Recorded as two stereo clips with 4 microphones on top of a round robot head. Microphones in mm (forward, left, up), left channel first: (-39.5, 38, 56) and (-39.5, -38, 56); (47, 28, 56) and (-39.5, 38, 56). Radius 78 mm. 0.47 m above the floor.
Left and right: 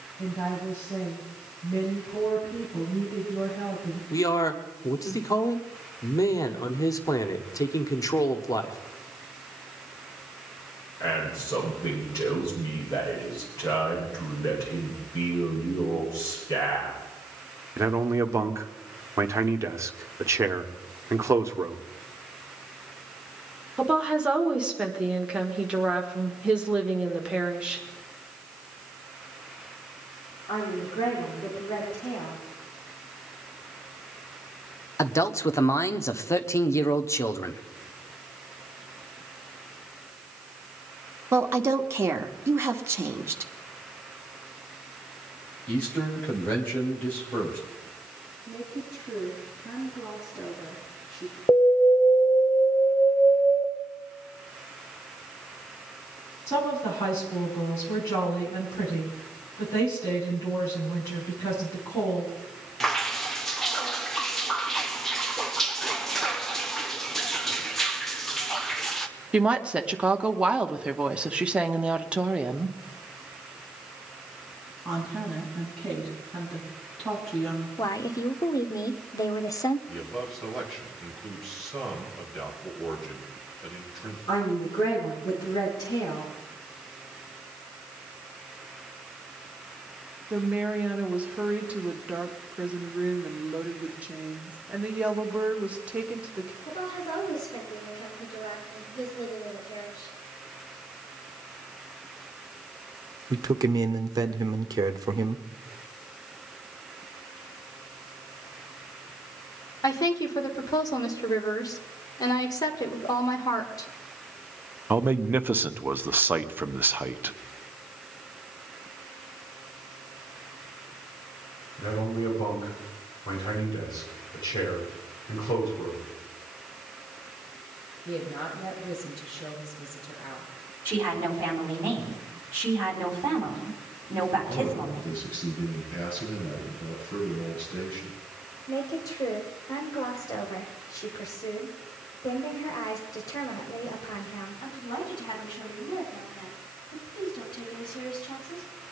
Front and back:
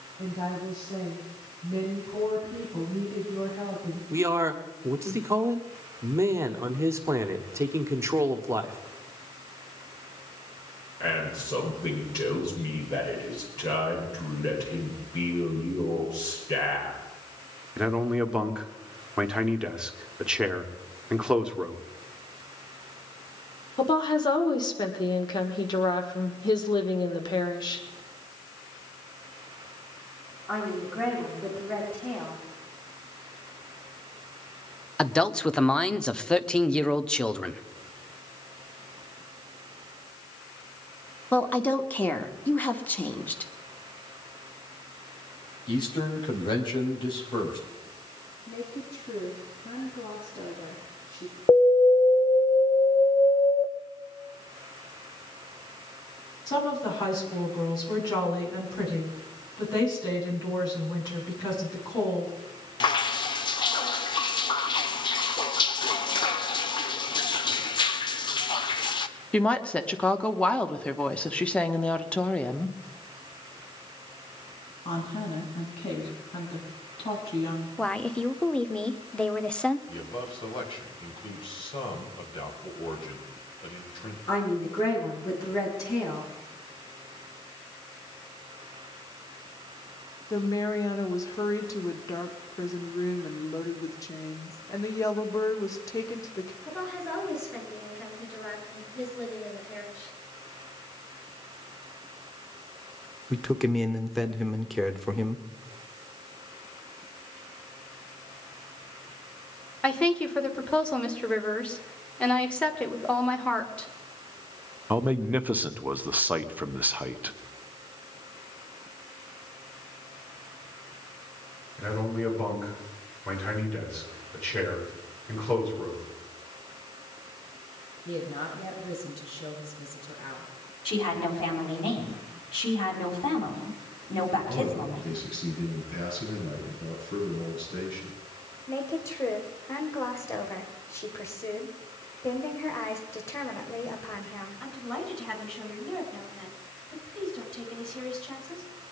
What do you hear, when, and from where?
0.2 s a woman speaking: 25° left, 4.5 m
4.1 s a man speaking: 120° left, 1.4 m
11.0 s a man speaking: 35° left, 9.5 m
17.8 s a man speaking: 110° right, 1.3 m
23.8 s a woman speaking: 20° right, 1.7 m
30.5 s a woman speaking: 65° left, 4.5 m
35.0 s a man speaking: 70° left, 0.9 m
41.3 s a woman speaking: 65° right, 1.3 m
45.7 s a man speaking: 15° left, 3.5 m
48.5 s a woman speaking: straight ahead, 7 m
51.5 s an alarm: 30° left, 1.7 m
56.5 s a woman speaking: 30° left, 7 m
62.8 s dripping: 5° left, 0.9 m
69.3 s a woman speaking: 55° right, 1.0 m
74.8 s a woman speaking: straight ahead, 6 m
77.8 s a woman speaking: 70° left, 1.2 m
79.9 s a man speaking: 5° left, 4 m
84.3 s a woman speaking: 40° left, 7.5 m
90.3 s a woman speaking: 30° right, 1.7 m
96.7 s a woman speaking: 55° left, 8 m
103.3 s a man speaking: 95° right, 1.2 m
109.8 s a woman speaking: 70° left, 1.8 m
114.9 s a man speaking: 130° right, 0.9 m
121.8 s a man speaking: 60° left, 9 m
128.1 s a woman speaking: 5° left, 8.5 m
130.8 s a woman speaking: 30° right, 4 m
134.4 s a man speaking: 20° left, 9.5 m
138.7 s a woman speaking: 50° left, 2.5 m
144.6 s a woman speaking: 65° left, 6 m